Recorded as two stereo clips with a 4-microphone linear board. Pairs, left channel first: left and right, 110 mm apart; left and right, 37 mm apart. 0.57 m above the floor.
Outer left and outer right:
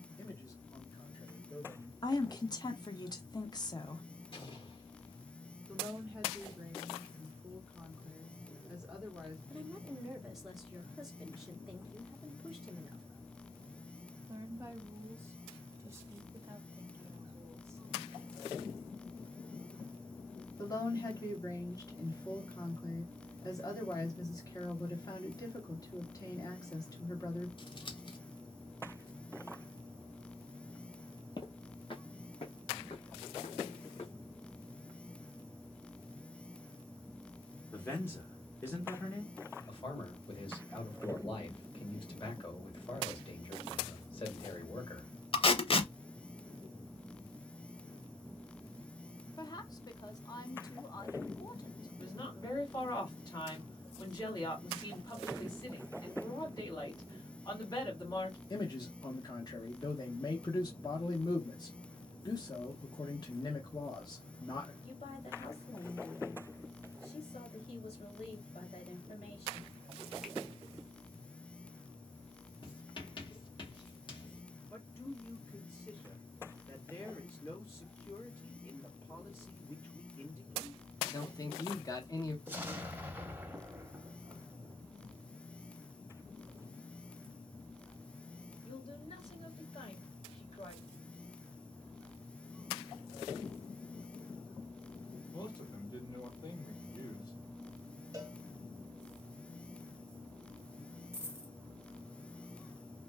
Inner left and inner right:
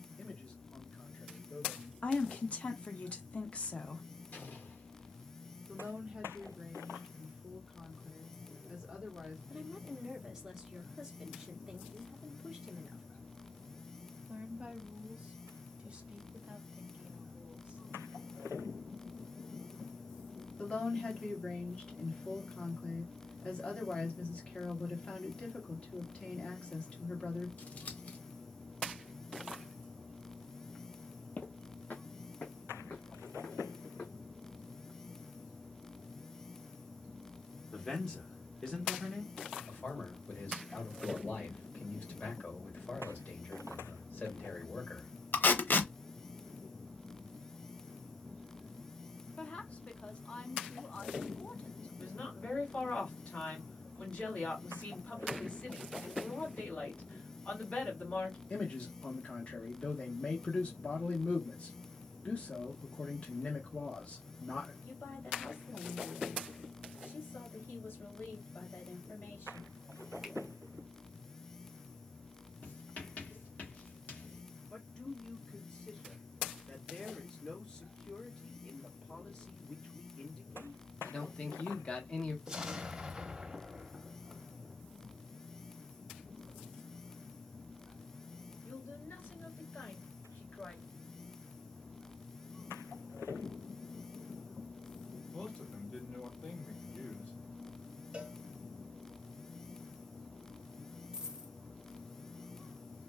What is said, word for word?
images on the contrary. Those are I am content for you to think so. Ramon had rearranged in full conclave, as otherwise... But I'm not nervous lest your husband should think you haven't pushed him enough. Learn by rules to speak without thinking rules. The loan had to be arranged in full conclave, as otherwise Missus Carroll would have found it difficult to obtain access to her brother. Lavenza, isn't that her name? A farmer with his out-of-door life can use tobacco with far less danger than a sedentary worker. Perhaps because I'm too unimportant. It was not very far off the time when Jelliot was seen publicly sitting in broad daylight on the bed of the marsh. Images, on the contrary, though they may produce bodily movements, do so according to mnemic laws, not... You buy the house lady. She saw that he was relieved by that information. But do you consider that there is no security in the policy which we indicate? I don't think you've got any of... You'll do nothing of the kind, she cried. Most of them didn't know a thing we could use.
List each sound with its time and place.
0.2 s a man speaking: 15° left (ahead or behind), 0.8 m; by 1.9 s 65° left (ahead or behind), 1.7 m
2.0 s a woman speaking: 35° left (ahead or behind), 0.7 m
4.3 s an explosion: 50° left (ahead or behind), 1.2 m
5.7 s a woman speaking: 10° right (ahead or behind), 1.1 m
9.5 s a woman speaking: 5° right (ahead or behind), 0.8 m
14.3 s a woman speaking: 25° right (ahead or behind), 0.7 m
20.6 s a woman speaking: 35° left (ahead or behind), 1.3 m
27.6 s scissors: 45° left (ahead or behind), 0.8 m
31.4 s footsteps: 45° left (ahead or behind), 0.7 m; by 34.1 s 65° left (ahead or behind), 2 m
37.7 s a man speaking: 20° left (ahead or behind), 0.8 m
39.7 s a man speaking: 50° left (ahead or behind), 1.8 m
45.3 s tape being pulled: 60° left (ahead or behind), 0.5 m
49.4 s a woman speaking: 35° left (ahead or behind), 0.7 m
52.0 s a woman speaking: 35° left (ahead or behind), 2 m
58.5 s a man speaking: 35° left (ahead or behind), 0.8 m
64.8 s a woman speaking: 70° left (ahead or behind), 1.8 m
70.2 s a finger snap: 5° right (ahead or behind), 0.5 m
72.6 s writing: 45° left (ahead or behind), 1.3 m
74.7 s a man speaking: 25° left (ahead or behind), 1.9 m
81.0 s a man speaking: 30° left (ahead or behind), 0.8 m
82.5 s an explosion: 15° right (ahead or behind), 0.6 m
88.6 s a woman speaking: 70° left (ahead or behind), 2.5 m
95.3 s a man speaking: 40° left (ahead or behind), 1.5 m
98.1 s a cowbell: 30° right (ahead or behind), 0.6 m
101.1 s a dropped coin: 20° right (ahead or behind), 0.5 m